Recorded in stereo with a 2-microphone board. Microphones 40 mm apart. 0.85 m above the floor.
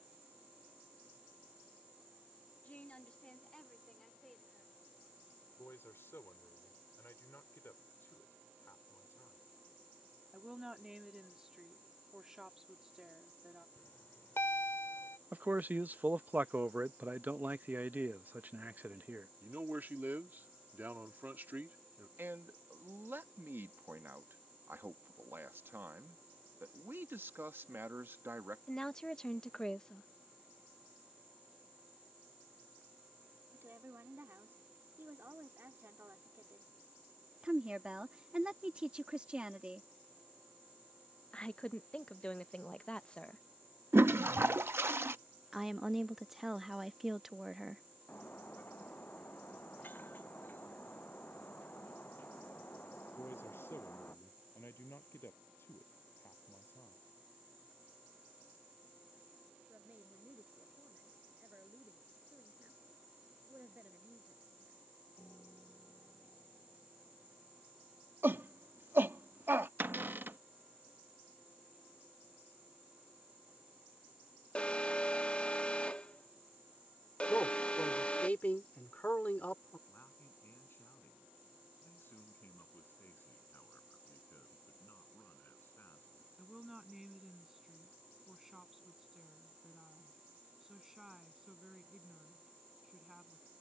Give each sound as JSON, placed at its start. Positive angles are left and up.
{"t": 2.6, "sound": "a woman speaking", "side_deg": 40}
{"t": 5.6, "sound": "a man speaking", "side_deg": 70}
{"t": 10.3, "sound": "a woman speaking", "side_deg": -15}
{"t": 13.8, "sound": "a bell", "side_deg": 85}
{"t": 15.3, "sound": "a man speaking", "side_deg": -45}
{"t": 19.4, "sound": "a man speaking", "side_deg": -45}
{"t": 22.2, "sound": "a man speaking", "side_deg": -60}
{"t": 28.7, "sound": "a woman speaking", "side_deg": 15}
{"t": 33.5, "sound": "a woman speaking", "side_deg": -70}
{"t": 37.4, "sound": "a woman speaking", "side_deg": -25}
{"t": 41.3, "sound": "a woman speaking", "side_deg": 25}
{"t": 43.9, "sound": "a toilet flushing", "side_deg": -70}
{"t": 45.5, "sound": "a woman speaking", "side_deg": -5}
{"t": 48.1, "sound": "breaking glass", "side_deg": 45}
{"t": 53.1, "sound": "a man speaking", "side_deg": 65}
{"t": 59.7, "sound": "a woman speaking", "side_deg": -40}
{"t": 65.2, "sound": "a piano", "side_deg": 45}
{"t": 68.2, "sound": "a shout", "side_deg": -65}
{"t": 69.8, "sound": "a cupboard door", "side_deg": -50}
{"t": 74.5, "sound": "an alarm", "side_deg": 25}
{"t": 77.3, "sound": "a man speaking", "side_deg": 40}
{"t": 79.9, "sound": "a man speaking", "side_deg": 55}
{"t": 86.4, "sound": "a woman speaking", "side_deg": -10}